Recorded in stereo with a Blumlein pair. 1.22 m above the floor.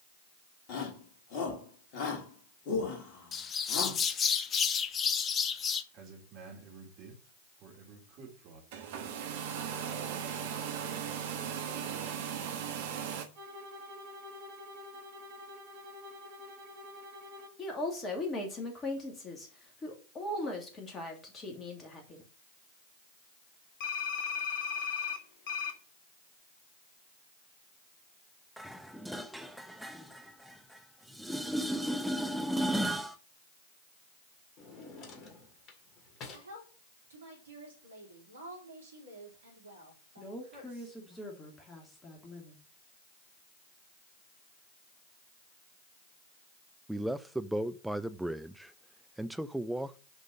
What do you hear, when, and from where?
0.7 s a shout: 40° left, 3.5 m
3.3 s a bird: 25° left, 0.8 m
5.9 s a man speaking: 40° right, 3.5 m
8.7 s a hair dryer: 50° right, 1.3 m
13.3 s a violin: 45° right, 4 m
17.6 s a woman speaking: 20° left, 3 m
23.8 s typing on a keyboard: 50° left, 1.2 m
28.6 s dishes clattering: straight ahead, 0.7 m
34.6 s a drawer: 30° left, 1.8 m
36.3 s a woman speaking: 65° right, 4 m
40.2 s a woman speaking: 15° left, 2.5 m
46.9 s a man speaking: 5° right, 0.5 m